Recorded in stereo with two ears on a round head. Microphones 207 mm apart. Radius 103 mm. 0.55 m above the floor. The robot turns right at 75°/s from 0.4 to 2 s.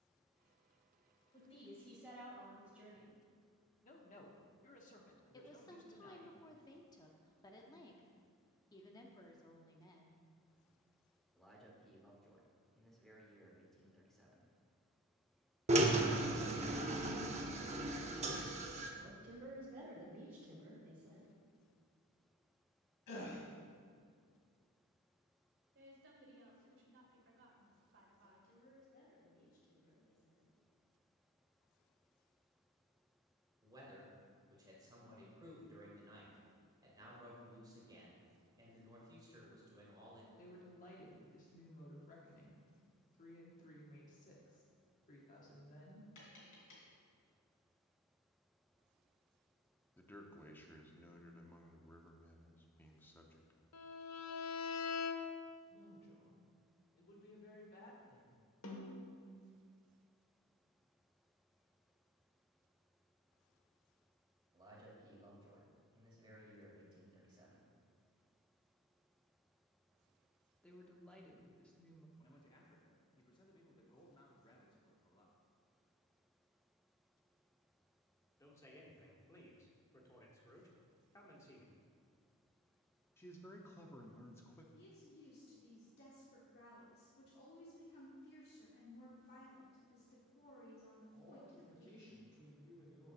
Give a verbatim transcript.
With these, he set out on his journey. It was some time before they took, but at length, even emperors are only men. Oak timber is better than beech timber, they said. There's somebody else who should not be forgotten, Firefly. Oak timber is better than beech timber, they said. Weather, which had somewhat improved during the night, had now broken loose again, and the northeaster was doing all it. They were delighted with this new mode of reckoning. Three and three made six. Three thousand then. The Dirt Glacier is noted among the rivermen as being subject. No, John. It would be a very bad thing. Elijah P. Lovejoy, in this very year, eighteen thirty-seven. They were delighted with this new... When I went to Africa, he presented me with the gold mountain dragon temple for luck. Don't say anything, please, retorted Scrooge. Come and see me. She is very clever and learns quickly. He is used to these desperate rallies, which always become fiercer and more violent as the quarry is on the point. All the communication between you and your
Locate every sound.
1.3 s a woman speaking: 135° left, 2.5 m; by 3.2 s 175° right, 2.5 m
3.8 s a man speaking: 35° left (ahead or behind), 1.0 m
5.3 s a woman speaking: 15° left (ahead or behind), 0.6 m
11.3 s a man speaking: centre (ahead or behind), 1.6 m
15.7 s a drill: 30° right (ahead or behind), 0.7 m
19.0 s a woman speaking: 35° right (ahead or behind), 1.6 m
23.1 s a gasp: 85° left, 1.8 m
25.8 s a woman speaking: 55° right (ahead or behind), 2 m
28.2 s a woman speaking: 40° left (ahead or behind), 3 m
33.6 s a man speaking: 20° right (ahead or behind), 2.5 m
40.4 s a woman speaking: 35° left (ahead or behind), 1.1 m
46.1 s tapping: 65° left (ahead or behind), 3 m
50.0 s a man speaking: 10° left (ahead or behind), 0.7 m
53.7 s a violin: 75° left (ahead or behind), 0.6 m
55.7 s a woman speaking: 45° left (ahead or behind), 1.9 m
58.6 s a snare drum: 60° left (ahead or behind), 1.5 m
64.5 s a man speaking: 20° right (ahead or behind), 2.5 m
70.6 s a woman speaking: 5° left (ahead or behind), 0.7 m
72.2 s a man speaking: 20° left (ahead or behind), 0.8 m
78.4 s a man speaking: 15° left (ahead or behind), 1.3 m
83.2 s a man speaking: 10° left (ahead or behind), 0.6 m
84.7 s a woman speaking: 45° left (ahead or behind), 1.5 m
91.1 s a man speaking: 20° left (ahead or behind), 1.7 m